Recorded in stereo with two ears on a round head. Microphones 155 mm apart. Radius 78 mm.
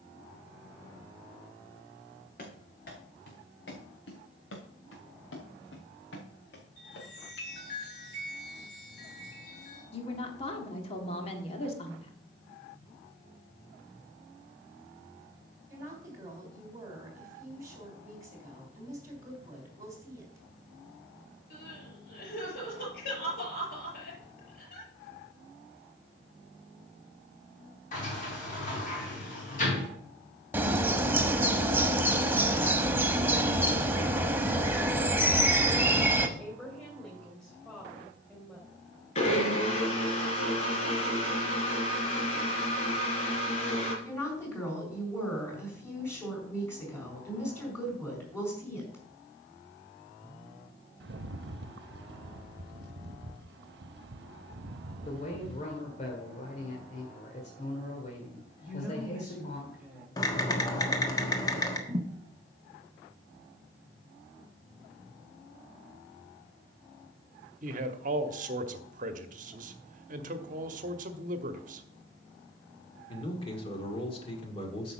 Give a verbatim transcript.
You were not five when I told Mom and the others about it. You're not the girl you were a few short weeks ago, and Mister Goodwood will see it. Oh, God. Abraham Lincoln's father and mother. You're not the girl you were a few short weeks ago, and Mister Goodwood will see it. The wave rung a bow riding at anchor, its owner awaiting. You As they hastened on. He had all sorts of prejudices and took all sorts of liberties. In no case are the roles taken by both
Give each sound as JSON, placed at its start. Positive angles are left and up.
{"t": 2.4, "sound": "running footsteps", "side_deg": 55, "distance_m": 2.5}
{"t": 6.8, "sound": "a chime", "side_deg": 65, "distance_m": 4.5}
{"t": 9.9, "sound": "a woman speaking", "side_deg": 35, "distance_m": 1.6}
{"t": 15.7, "sound": "a woman speaking", "side_deg": -20, "distance_m": 3.5}
{"t": 21.5, "sound": "crying", "side_deg": 60, "distance_m": 5.5}
{"t": 27.9, "sound": "a sliding door", "side_deg": 50, "distance_m": 4.5}
{"t": 30.5, "sound": "a bird", "side_deg": -10, "distance_m": 0.9}
{"t": 36.4, "sound": "a woman speaking", "side_deg": 5, "distance_m": 2.5}
{"t": 39.1, "sound": "a blender", "side_deg": 40, "distance_m": 3.5}
{"t": 44.0, "sound": "a woman speaking", "side_deg": 15, "distance_m": 4.0}
{"t": 51.0, "sound": "a rattle", "side_deg": -70, "distance_m": 0.6}
{"t": 55.0, "sound": "a man speaking", "side_deg": 40, "distance_m": 1.9}
{"t": 58.6, "sound": "a woman speaking", "side_deg": -10, "distance_m": 2.5}
{"t": 60.2, "sound": "typing on a keyboard", "side_deg": 20, "distance_m": 1.3}
{"t": 61.9, "sound": "a thud", "side_deg": -15, "distance_m": 1.3}
{"t": 67.6, "sound": "a man speaking", "side_deg": -50, "distance_m": 1.1}
{"t": 73.1, "sound": "a man speaking", "side_deg": 35, "distance_m": 1.9}